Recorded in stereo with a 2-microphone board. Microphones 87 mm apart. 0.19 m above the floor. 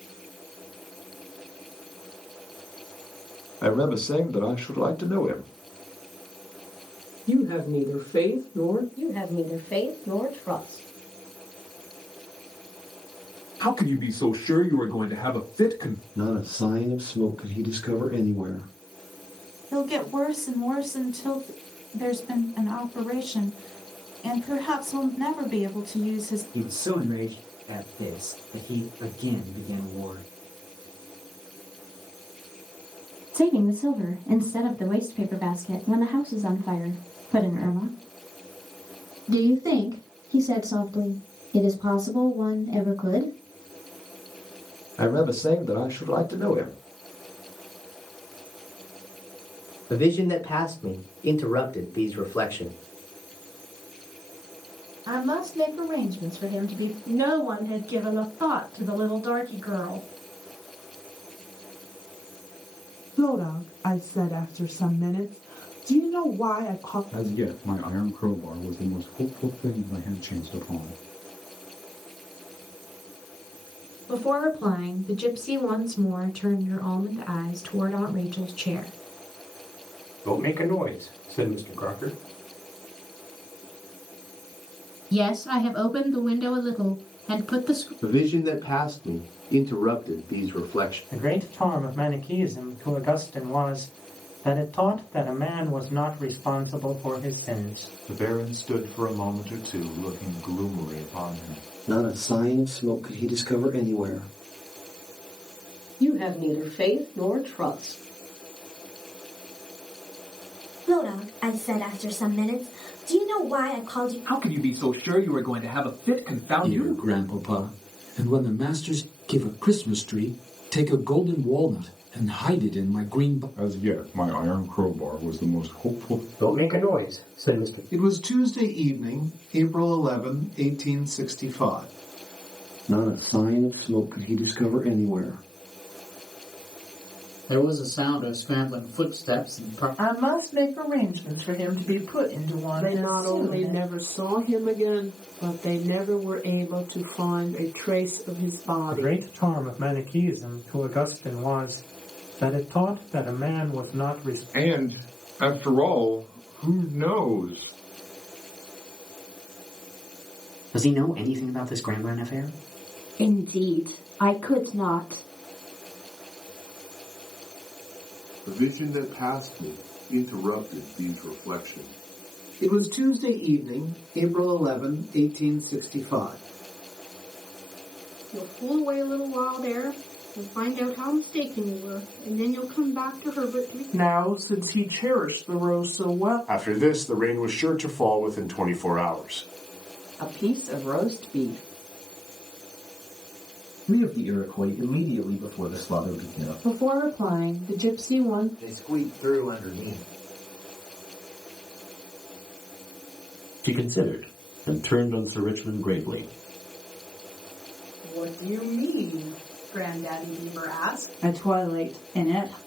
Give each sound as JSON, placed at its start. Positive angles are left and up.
{"t": 3.6, "sound": "a man speaking", "side_deg": 10, "distance_m": 1.4}
{"t": 7.3, "sound": "a woman speaking", "side_deg": 35, "distance_m": 2.0}
{"t": 9.0, "sound": "a woman speaking", "side_deg": 15, "distance_m": 1.1}
{"t": 13.6, "sound": "a man speaking", "side_deg": 45, "distance_m": 1.9}
{"t": 16.1, "sound": "a man speaking", "side_deg": -15, "distance_m": 2.0}
{"t": 19.7, "sound": "a woman speaking", "side_deg": -5, "distance_m": 1.0}
{"t": 26.5, "sound": "a man speaking", "side_deg": -50, "distance_m": 1.6}
{"t": 33.3, "sound": "a woman speaking", "side_deg": -15, "distance_m": 1.6}
{"t": 39.3, "sound": "a woman speaking", "side_deg": -40, "distance_m": 1.4}
{"t": 45.0, "sound": "a man speaking", "side_deg": 35, "distance_m": 1.8}
{"t": 49.9, "sound": "a man speaking", "side_deg": 30, "distance_m": 1.8}
{"t": 55.1, "sound": "a woman speaking", "side_deg": -45, "distance_m": 1.5}
{"t": 57.1, "sound": "a woman speaking", "side_deg": -30, "distance_m": 1.5}
{"t": 63.2, "sound": "a woman speaking", "side_deg": 40, "distance_m": 1.4}
{"t": 67.1, "sound": "a man speaking", "side_deg": 35, "distance_m": 2.0}
{"t": 74.1, "sound": "a woman speaking", "side_deg": 0, "distance_m": 2.0}
{"t": 80.2, "sound": "a man speaking", "side_deg": 25, "distance_m": 1.5}
{"t": 85.1, "sound": "a woman speaking", "side_deg": -5, "distance_m": 2.5}
{"t": 88.0, "sound": "a man speaking", "side_deg": 45, "distance_m": 2.0}
{"t": 91.1, "sound": "a man speaking", "side_deg": 15, "distance_m": 1.2}
{"t": 98.1, "sound": "a man speaking", "side_deg": 10, "distance_m": 1.0}
{"t": 101.9, "sound": "a man speaking", "side_deg": 5, "distance_m": 2.0}
{"t": 106.0, "sound": "a woman speaking", "side_deg": 10, "distance_m": 1.0}
{"t": 110.9, "sound": "a woman speaking", "side_deg": 0, "distance_m": 1.8}
{"t": 114.3, "sound": "a man speaking", "side_deg": -10, "distance_m": 1.8}
{"t": 116.6, "sound": "a man speaking", "side_deg": -5, "distance_m": 1.0}
{"t": 123.6, "sound": "a man speaking", "side_deg": 10, "distance_m": 1.1}
{"t": 126.4, "sound": "a man speaking", "side_deg": 40, "distance_m": 1.5}
{"t": 127.9, "sound": "a man speaking", "side_deg": -10, "distance_m": 1.1}
{"t": 132.9, "sound": "a man speaking", "side_deg": 15, "distance_m": 1.1}
{"t": 137.5, "sound": "a man speaking", "side_deg": 40, "distance_m": 2.0}
{"t": 140.0, "sound": "a woman speaking", "side_deg": 20, "distance_m": 1.6}
{"t": 142.8, "sound": "a woman speaking", "side_deg": -25, "distance_m": 1.2}
{"t": 148.9, "sound": "a man speaking", "side_deg": 20, "distance_m": 1.6}
{"t": 154.5, "sound": "a man speaking", "side_deg": -15, "distance_m": 1.1}
{"t": 160.7, "sound": "a man speaking", "side_deg": 5, "distance_m": 1.1}
{"t": 163.2, "sound": "a woman speaking", "side_deg": 15, "distance_m": 1.8}
{"t": 168.5, "sound": "a man speaking", "side_deg": -40, "distance_m": 1.4}
{"t": 172.6, "sound": "a man speaking", "side_deg": -25, "distance_m": 1.2}
{"t": 178.3, "sound": "a woman speaking", "side_deg": 15, "distance_m": 1.4}
{"t": 183.9, "sound": "a woman speaking", "side_deg": -25, "distance_m": 1.2}
{"t": 186.5, "sound": "a man speaking", "side_deg": 0, "distance_m": 1.0}
{"t": 190.2, "sound": "a woman speaking", "side_deg": -10, "distance_m": 1.9}
{"t": 193.9, "sound": "a man speaking", "side_deg": 45, "distance_m": 2.5}
{"t": 196.6, "sound": "a woman speaking", "side_deg": -45, "distance_m": 1.8}
{"t": 198.6, "sound": "a man speaking", "side_deg": 35, "distance_m": 2.0}
{"t": 203.6, "sound": "a man speaking", "side_deg": 25, "distance_m": 1.3}
{"t": 208.0, "sound": "a woman speaking", "side_deg": 35, "distance_m": 2.0}
{"t": 211.2, "sound": "a woman speaking", "side_deg": 10, "distance_m": 1.2}